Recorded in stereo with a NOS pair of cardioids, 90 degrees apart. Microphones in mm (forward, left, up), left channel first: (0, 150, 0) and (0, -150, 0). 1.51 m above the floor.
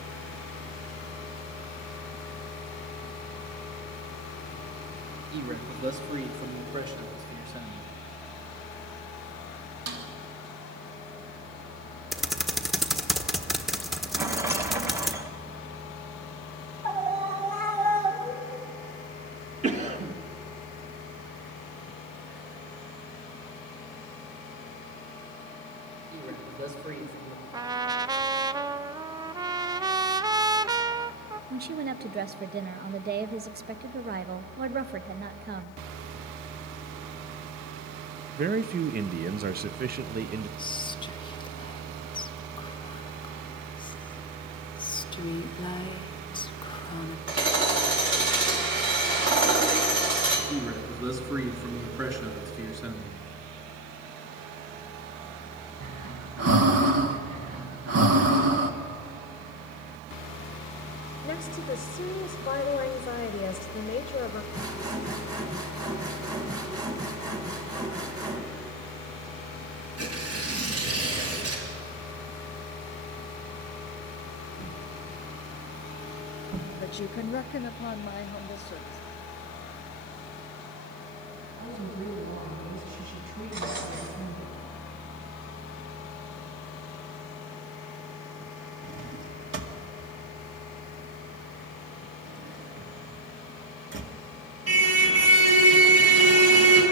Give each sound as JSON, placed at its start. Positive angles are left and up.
{"t": 5.3, "sound": "a man speaking", "azimuth_deg": -40, "distance_m": 1.3}
{"t": 9.9, "sound": "a snare drum", "azimuth_deg": -60, "distance_m": 3.5}
{"t": 12.1, "sound": "typing on a keyboard", "azimuth_deg": 0, "distance_m": 1.2}
{"t": 14.2, "sound": "a rattle", "azimuth_deg": -10, "distance_m": 1.5}
{"t": 16.8, "sound": "a scream", "azimuth_deg": -35, "distance_m": 4.5}
{"t": 19.6, "sound": "a cough", "azimuth_deg": -25, "distance_m": 2.5}
{"t": 26.1, "sound": "a man speaking", "azimuth_deg": -30, "distance_m": 5.0}
{"t": 27.5, "sound": "a trumpet", "azimuth_deg": -15, "distance_m": 0.5}
{"t": 31.5, "sound": "a woman speaking", "azimuth_deg": -35, "distance_m": 1.1}
{"t": 38.4, "sound": "a man speaking", "azimuth_deg": -35, "distance_m": 0.7}
{"t": 40.6, "sound": "whispering", "azimuth_deg": 15, "distance_m": 0.9}
{"t": 47.3, "sound": "hammering", "azimuth_deg": -45, "distance_m": 5.5}
{"t": 50.5, "sound": "a man speaking", "azimuth_deg": -10, "distance_m": 4.0}
{"t": 55.8, "sound": "breathing", "azimuth_deg": -60, "distance_m": 1.8}
{"t": 61.2, "sound": "a woman speaking", "azimuth_deg": 30, "distance_m": 1.0}
{"t": 64.5, "sound": "sawing", "azimuth_deg": -15, "distance_m": 3.5}
{"t": 70.0, "sound": "tearing paper", "azimuth_deg": -60, "distance_m": 8.0}
{"t": 74.6, "sound": "a whoosh", "azimuth_deg": -25, "distance_m": 2.0}
{"t": 76.8, "sound": "a woman speaking", "azimuth_deg": 40, "distance_m": 0.6}
{"t": 81.6, "sound": "a woman speaking", "azimuth_deg": -65, "distance_m": 8.5}
{"t": 83.5, "sound": "a drawer", "azimuth_deg": -40, "distance_m": 5.5}
{"t": 88.8, "sound": "a drawer", "azimuth_deg": -45, "distance_m": 2.0}
{"t": 94.7, "sound": "a car horn", "azimuth_deg": -60, "distance_m": 9.0}